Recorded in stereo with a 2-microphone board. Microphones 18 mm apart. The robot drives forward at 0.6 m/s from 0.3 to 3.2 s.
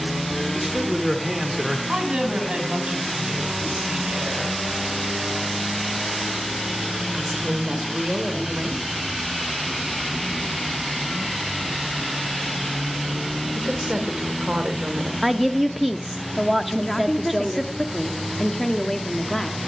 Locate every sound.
0.5 s a man speaking: 15° right (ahead or behind), 2 m; by 1.8 s 20° right (ahead or behind), 1.5 m
1.9 s a woman speaking: 55° right (ahead or behind), 4 m; by 4.6 s 65° right (ahead or behind), 3.5 m
7.1 s a woman speaking: 50° right (ahead or behind), 2 m
13.6 s a woman speaking: 60° right (ahead or behind), 1.7 m
15.2 s a woman speaking: 10° right (ahead or behind), 0.7 m
16.7 s a woman speaking: 25° left (ahead or behind), 0.9 m